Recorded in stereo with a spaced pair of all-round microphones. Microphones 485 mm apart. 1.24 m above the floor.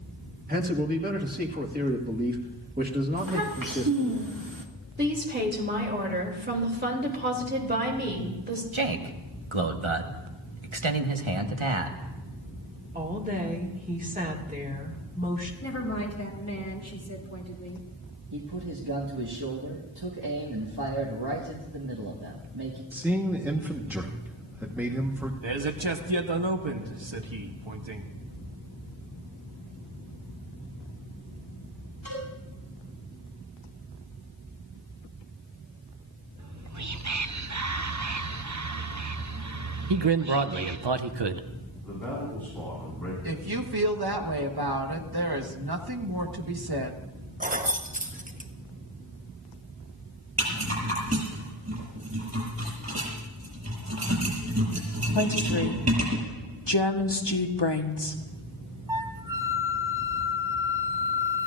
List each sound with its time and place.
0.5 s a man speaking: 20° right (ahead or behind), 1.6 m
3.2 s a child speaking: 40° right (ahead or behind), 2.5 m
5.0 s a woman speaking: 20° right (ahead or behind), 3 m
8.7 s a man speaking: 75° right (ahead or behind), 1.4 m
12.9 s a woman speaking: 15° right (ahead or behind), 2.0 m
15.6 s a woman speaking: 30° left (ahead or behind), 3 m
18.3 s a man speaking: 50° right (ahead or behind), 1.6 m
22.9 s a man speaking: 5° right (ahead or behind), 1.2 m
25.4 s a man speaking: 65° right (ahead or behind), 1.1 m
32.0 s a cowbell: 50° left (ahead or behind), 8 m
36.4 s whispering: 40° right (ahead or behind), 0.5 m
39.9 s a man speaking: 60° right (ahead or behind), 0.7 m
41.8 s a man speaking: 5° left (ahead or behind), 9 m
43.2 s a woman speaking: 50° right (ahead or behind), 1.3 m
47.4 s keys jangling: 15° right (ahead or behind), 1.1 m
50.4 s a rattle: 30° right (ahead or behind), 7 m
55.1 s a woman speaking: 55° left (ahead or behind), 1.3 m
58.9 s a flute: 5° right (ahead or behind), 0.6 m